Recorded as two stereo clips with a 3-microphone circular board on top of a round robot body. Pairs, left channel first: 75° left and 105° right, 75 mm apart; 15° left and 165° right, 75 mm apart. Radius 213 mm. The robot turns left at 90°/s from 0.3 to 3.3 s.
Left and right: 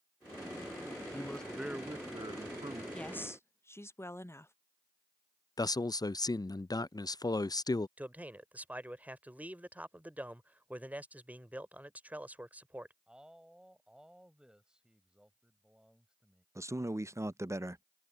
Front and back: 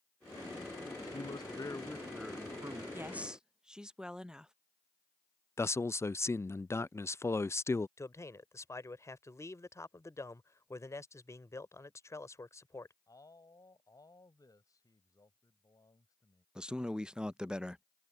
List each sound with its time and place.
1.1 s a man speaking: 20° left; by 2.8 s 135° right
2.9 s a woman speaking: 150° left; by 4.5 s 120° left
5.6 s a man speaking: 65° left
8.0 s a man speaking: 35° right
13.1 s a man speaking: 25° right
16.6 s a man speaking: 90° right